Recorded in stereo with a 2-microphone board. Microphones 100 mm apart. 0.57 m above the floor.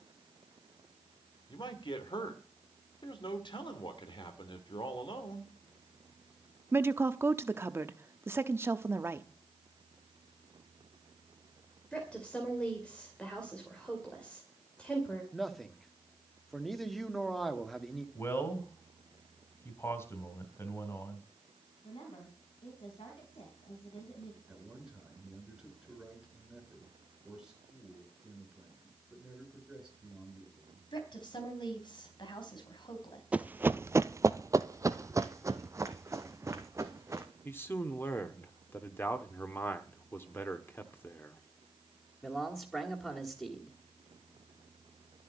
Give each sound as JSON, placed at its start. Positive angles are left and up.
{"t": 1.5, "sound": "a man speaking", "side_deg": 55, "distance_m": 2.0}
{"t": 6.7, "sound": "a woman speaking", "side_deg": -25, "distance_m": 0.8}
{"t": 11.9, "sound": "a woman speaking", "side_deg": 10, "distance_m": 2.5}
{"t": 15.3, "sound": "a man speaking", "side_deg": 0, "distance_m": 1.4}
{"t": 18.1, "sound": "a man speaking", "side_deg": 25, "distance_m": 2.5}
{"t": 21.8, "sound": "a woman speaking", "side_deg": 65, "distance_m": 4.0}
{"t": 24.5, "sound": "a man speaking", "side_deg": -5, "distance_m": 7.5}
{"t": 30.9, "sound": "a woman speaking", "side_deg": 50, "distance_m": 3.5}
{"t": 33.3, "sound": "running footsteps", "side_deg": -15, "distance_m": 0.6}
{"t": 37.5, "sound": "a man speaking", "side_deg": 20, "distance_m": 1.1}
{"t": 42.2, "sound": "a man speaking", "side_deg": 10, "distance_m": 1.9}